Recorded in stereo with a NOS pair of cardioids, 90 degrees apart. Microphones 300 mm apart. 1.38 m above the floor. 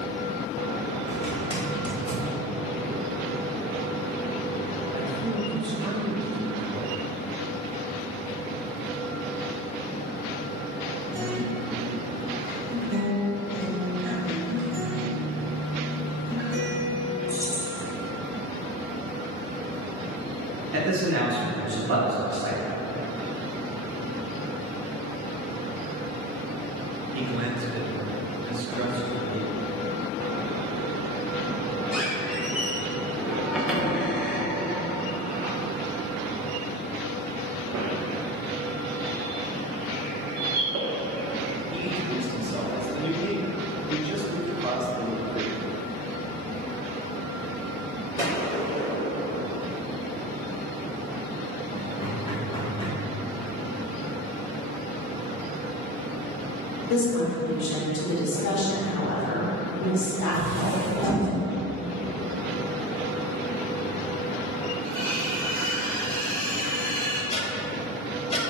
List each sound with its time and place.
1.1 s a zipper: 20° left, 1.4 m
4.9 s a man speaking: 15° right, 0.8 m
11.1 s a guitar: 40° right, 0.9 m
17.3 s keys jangling: 10° left, 0.7 m
20.7 s a man speaking: 50° right, 1.5 m
27.1 s a man speaking: 50° right, 0.7 m
31.9 s a squeak: 5° right, 0.9 m
37.7 s a squeak: 60° right, 0.8 m
41.7 s a man speaking: 20° right, 0.8 m
48.2 s a gunshot: 10° right, 1.7 m
51.7 s knocking: 20° left, 1.0 m
56.9 s a woman speaking: 65° left, 1.1 m
60.3 s a drawer: 10° left, 1.6 m
64.8 s cutlery clinking: 5° left, 1.3 m
67.3 s ticking: 20° left, 0.6 m